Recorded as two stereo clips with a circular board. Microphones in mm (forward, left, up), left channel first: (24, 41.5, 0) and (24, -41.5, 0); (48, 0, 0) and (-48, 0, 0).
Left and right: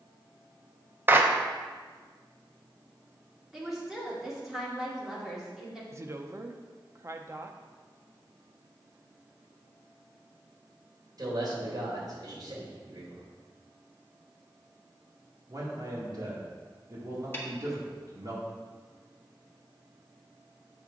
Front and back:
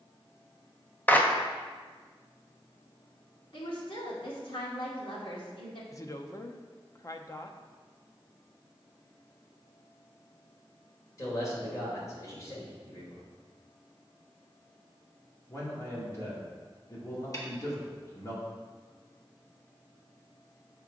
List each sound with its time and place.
1.1 s a clap: 55° right, 0.7 m
3.5 s a woman speaking: 5° right, 2 m
5.9 s a woman speaking: 45° right, 0.6 m
11.2 s a man speaking: 55° right, 3 m
15.5 s a man speaking: 55° right, 2 m
17.3 s a snare drum: 35° left, 1.4 m